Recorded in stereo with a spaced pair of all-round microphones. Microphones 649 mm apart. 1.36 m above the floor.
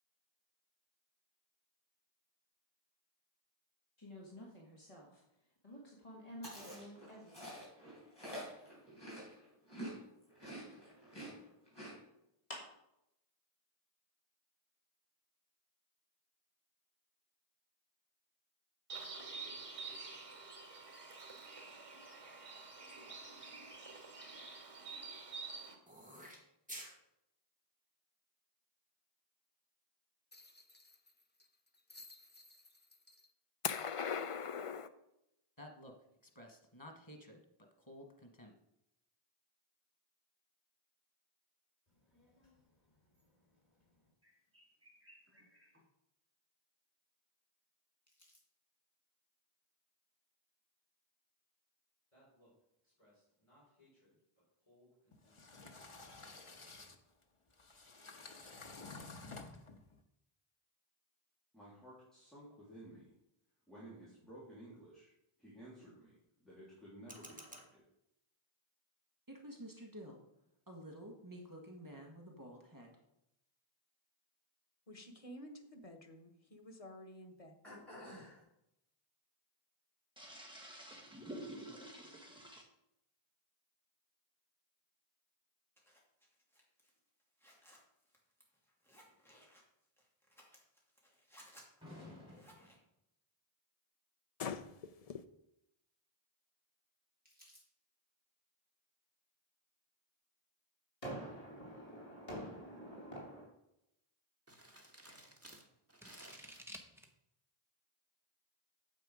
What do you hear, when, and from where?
4.0 s a woman speaking: 45° left (ahead or behind), 1.7 m; by 7.4 s 80° left, 3 m
6.4 s chewing: 40° left (ahead or behind), 5 m
12.5 s a clap: 60° left (ahead or behind), 3 m
18.9 s a bird: 55° right (ahead or behind), 1.7 m
25.9 s throat clearing: 10° right (ahead or behind), 2 m
30.3 s a rattle: 15° left (ahead or behind), 0.6 m
33.6 s a gunshot: 55° left (ahead or behind), 0.6 m
35.6 s a man speaking: 45° left (ahead or behind), 1.4 m
41.9 s a child speaking: 75° left (ahead or behind), 3.5 m
44.2 s a bird: 20° right (ahead or behind), 2.5 m
48.1 s crumpling: 25° left (ahead or behind), 3.5 m
52.1 s a man speaking: 55° left (ahead or behind), 4.5 m
55.1 s a sliding door: 50° left (ahead or behind), 1.0 m
61.5 s a man speaking: centre (ahead or behind), 3.5 m
67.1 s a camera shutter: 10° right (ahead or behind), 1.5 m
69.3 s a woman speaking: 30° right (ahead or behind), 1.5 m
74.9 s a woman speaking: 60° left (ahead or behind), 1.3 m
77.6 s throat clearing: centre (ahead or behind), 6.5 m
80.2 s a toilet flushing: 5° right (ahead or behind), 1.7 m
85.8 s a zipper: 5° left (ahead or behind), 2.5 m
91.8 s an explosion: 5° right (ahead or behind), 6 m
94.4 s breathing: 65° left (ahead or behind), 0.7 m
97.2 s crumpling: 15° right (ahead or behind), 4 m
101.0 s a gunshot: 70° left (ahead or behind), 3.5 m
104.5 s crumpling: 20° right (ahead or behind), 1.3 m
106.0 s scissors: 5° right (ahead or behind), 1.0 m